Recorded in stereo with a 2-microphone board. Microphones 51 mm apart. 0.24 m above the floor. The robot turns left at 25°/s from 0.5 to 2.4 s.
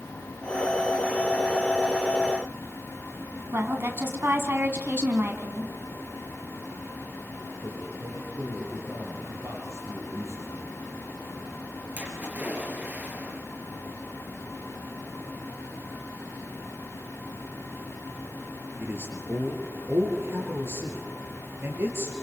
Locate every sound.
3.5 s a woman speaking: 50° right (ahead or behind), 2 m
7.6 s a man speaking: 75° right (ahead or behind), 7 m
12.0 s a splash: 35° right (ahead or behind), 5.5 m
18.8 s a man speaking: 50° right (ahead or behind), 5.5 m